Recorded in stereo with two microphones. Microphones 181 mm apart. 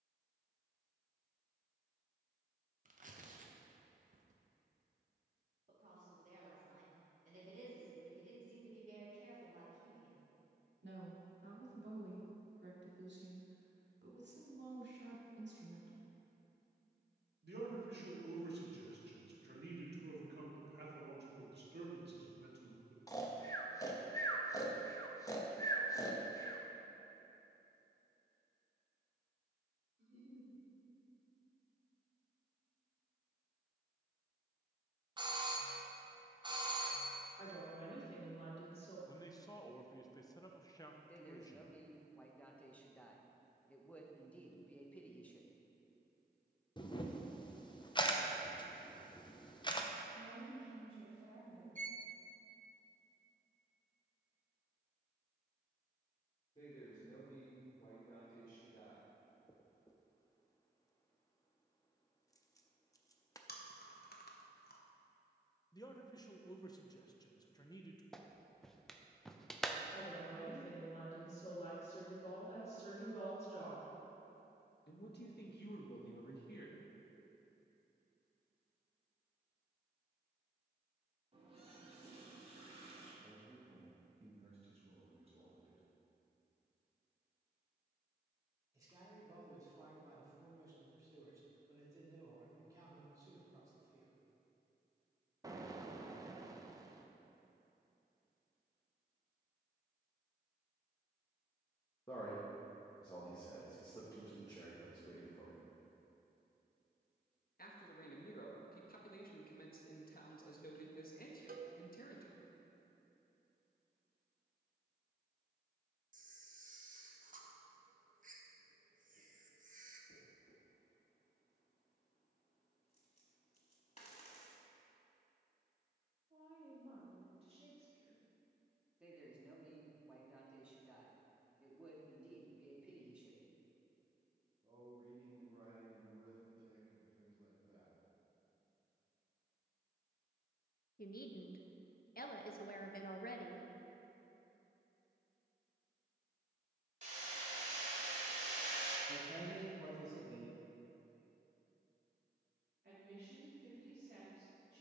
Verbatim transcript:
Crossed there last night, and if it is a spook, he didn't seem to be very careful about keeping it. No, not with Bowie, corrected Lucian, but with some long, sharp instrument. The artificial oversuggestions which are needed to overcome the pathological disturbances of mental. I don't know anything in London, so. When they saw Orpheus, they set up a shout for Then there was no Torquay. need why Dante should die. It would, indeed, be a pity he should. Why did King George fire her? Say there was no need why Dante should die. The artificial oversuggestions which are needed to. I don't know anything in London, so like Sir Duval had Sir Duval's job. And what do you think you were rolling over here? Every point he pressed his roll exorbitant. A scattering bolt was fired by the foremost of the pursuers, but it did no harm, and Calhoun soon crossed the field. Sorry, is all he said as he slipped into the chariot that was waiting for him. After the reign of Nero, depopulation commenced in towns as noted as Antium and Tarentum. Why, my lord Shakespeare? Say there is no need why Dante should die. It would, indeed, be a pity he should. Oh, reading and writing and arithmetic and things like that. You needn't. Ella is aware of it already. Attending participate. Admission fifty cents.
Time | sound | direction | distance
2.9 | tearing paper | 45° right (ahead or behind) | 0.8 m
5.7 | a woman speaking | 45° right (ahead or behind) | 2 m
10.8 | a woman speaking | 85° right | 2 m
17.4 | a man speaking | 75° right (ahead or behind) | 1.7 m
23.1 | snoring | 20° left (ahead or behind) | 0.8 m
30.0 | a giggle | 75° right (ahead or behind) | 3 m
35.2 | a doorbell | 25° right (ahead or behind) | 0.8 m
37.4 | a woman speaking | 35° left (ahead or behind) | 2 m
39.1 | a man speaking | 20° left (ahead or behind) | 0.6 m
41.1 | a man speaking | 10° left (ahead or behind) | 0.9 m
46.8 | a camera shutter | 25° left (ahead or behind) | 0.6 m
50.1 | a woman speaking | 30° right (ahead or behind) | 2.5 m
51.8 | a violin | 45° right (ahead or behind) | 0.6 m
56.5 | a man speaking | 30° left (ahead or behind) | 2.5 m
59.5 | a dropped coin | 20° left (ahead or behind) | 0.6 m
63.5 | chewing | 65° left (ahead or behind) | 0.9 m
65.7 | a man speaking | 20° left (ahead or behind) | 0.7 m
68.1 | a clap | 5° left (ahead or behind) | 0.6 m
69.9 | a woman speaking | 35° left (ahead or behind) | 3 m
74.9 | a man speaking | 75° left (ahead or behind) | 1.1 m
81.3 | a running tap | 35° right (ahead or behind) | 1.7 m
83.2 | a man speaking | 35° right (ahead or behind) | 1.4 m
88.7 | a man speaking | 20° right (ahead or behind) | 2.5 m
95.4 | an explosion | 20° right (ahead or behind) | 0.6 m
102.1 | a man speaking | 20° left (ahead or behind) | 1.5 m
107.6 | a man speaking | 55° left (ahead or behind) | 1.3 m
111.5 | a cowbell | 55° right (ahead or behind) | 0.6 m
116.1 | a camera shutter | 50° right (ahead or behind) | 0.9 m
120.1 | a dropped coin | 40° left (ahead or behind) | 1.6 m
126.3 | a woman speaking | 35° right (ahead or behind) | 2.5 m
129.0 | a man speaking | 5° right (ahead or behind) | 1.5 m
134.6 | a man speaking | 25° right (ahead or behind) | 2.5 m
141.0 | a woman speaking | 55° left (ahead or behind) | 0.7 m
147.0 | hammering | 45° right (ahead or behind) | 2 m
149.1 | a man speaking | 20° right (ahead or behind) | 2.5 m
152.8 | a woman speaking | 65° right (ahead or behind) | 2.5 m